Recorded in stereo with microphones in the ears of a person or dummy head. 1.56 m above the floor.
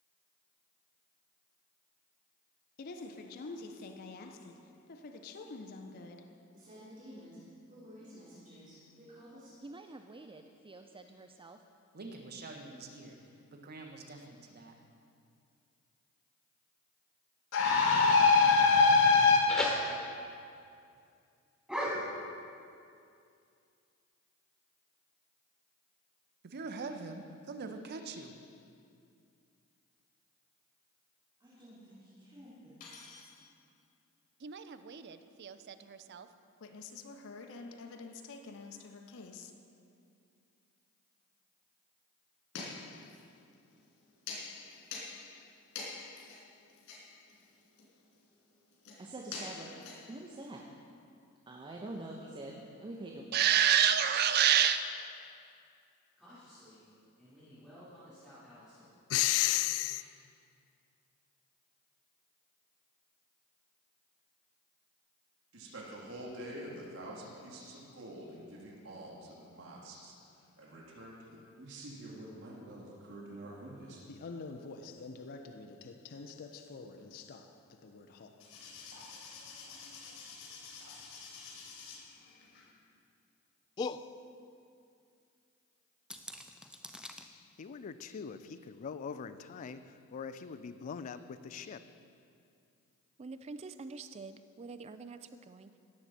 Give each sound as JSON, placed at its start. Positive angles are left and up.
{"t": 2.8, "sound": "a woman speaking", "side_deg": 60, "distance_m": 1.1}
{"t": 6.5, "sound": "a woman speaking", "side_deg": -45, "distance_m": 3.5}
{"t": 9.6, "sound": "a woman speaking", "side_deg": -30, "distance_m": 0.5}
{"t": 11.9, "sound": "a man speaking", "side_deg": -50, "distance_m": 1.5}
{"t": 17.5, "sound": "a scream", "side_deg": 85, "distance_m": 1.8}
{"t": 19.5, "sound": "tearing paper", "side_deg": 10, "distance_m": 2.0}
{"t": 21.7, "sound": "a dog barking", "side_deg": 0, "distance_m": 2.5}
{"t": 26.4, "sound": "a man speaking", "side_deg": -55, "distance_m": 1.0}
{"t": 31.4, "sound": "a woman speaking", "side_deg": -25, "distance_m": 3.5}
{"t": 32.8, "sound": "cutlery clinking", "side_deg": 55, "distance_m": 4.5}
{"t": 34.4, "sound": "a woman speaking", "side_deg": -65, "distance_m": 0.7}
{"t": 36.6, "sound": "a woman speaking", "side_deg": 80, "distance_m": 1.7}
{"t": 42.5, "sound": "chopping", "side_deg": 75, "distance_m": 5.0}
{"t": 49.0, "sound": "a woman speaking", "side_deg": -25, "distance_m": 1.3}
{"t": 53.3, "sound": "a shout", "side_deg": -55, "distance_m": 0.8}
{"t": 56.2, "sound": "a man speaking", "side_deg": -5, "distance_m": 4.5}
{"t": 59.1, "sound": "breathing", "side_deg": 75, "distance_m": 0.6}
{"t": 65.5, "sound": "a man speaking", "side_deg": -80, "distance_m": 3.5}
{"t": 71.6, "sound": "a man speaking", "side_deg": -70, "distance_m": 2.5}
{"t": 74.1, "sound": "a man speaking", "side_deg": 60, "distance_m": 0.9}
{"t": 78.4, "sound": "cutlery clinking", "side_deg": 75, "distance_m": 4.0}
{"t": 83.8, "sound": "a shout", "side_deg": 30, "distance_m": 0.6}
{"t": 86.1, "sound": "dripping", "side_deg": -5, "distance_m": 0.5}
{"t": 87.6, "sound": "a man speaking", "side_deg": 40, "distance_m": 0.6}
{"t": 93.2, "sound": "a woman speaking", "side_deg": -35, "distance_m": 0.7}